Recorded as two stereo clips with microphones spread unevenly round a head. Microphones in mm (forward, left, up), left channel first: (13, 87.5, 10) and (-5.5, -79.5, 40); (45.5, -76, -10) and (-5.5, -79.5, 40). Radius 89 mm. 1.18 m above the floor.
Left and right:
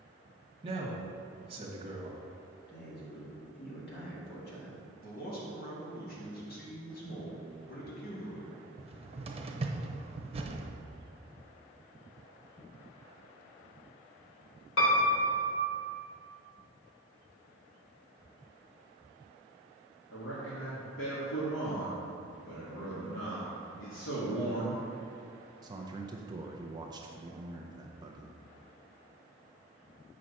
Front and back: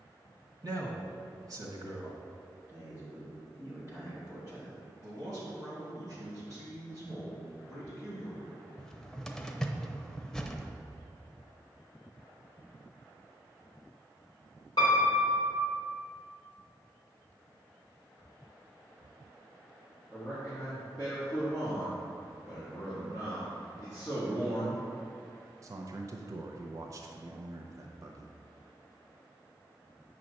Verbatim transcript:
No, said the girl. Days when you were tired, poor child. The loss of a revolution is exceedingly small when it's accumulated. I reckon I'd better put 'em on, but I'd rather not. It's so warm. Sauntering to the door, he watched for the owner of that buggy.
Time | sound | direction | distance
0.6 | a man speaking | 160° right | 1.5 m
2.7 | a man speaking | 105° left | 2.5 m
5.0 | a man speaking | 110° left | 2.0 m
8.8 | a cupboard door | 40° right | 0.8 m
14.8 | a piano | 75° left | 1.7 m
20.1 | a man speaking | 95° left | 1.6 m
25.6 | a man speaking | 165° right | 0.5 m